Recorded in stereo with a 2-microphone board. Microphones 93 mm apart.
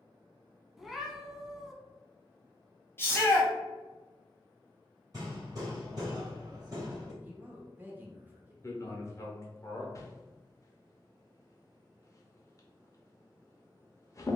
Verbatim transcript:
Shit! Bit not as helped Carl.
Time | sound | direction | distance
0.8 | a cat meowing | 5° right (ahead or behind) | 0.6 m
3.0 | a shout | 25° left (ahead or behind) | 1.6 m
5.1 | hammering | 40° right (ahead or behind) | 1.9 m
7.2 | a man speaking | 20° right (ahead or behind) | 0.8 m
8.6 | a man speaking | 35° left (ahead or behind) | 1.0 m
9.9 | a whoosh | 35° left (ahead or behind) | 0.6 m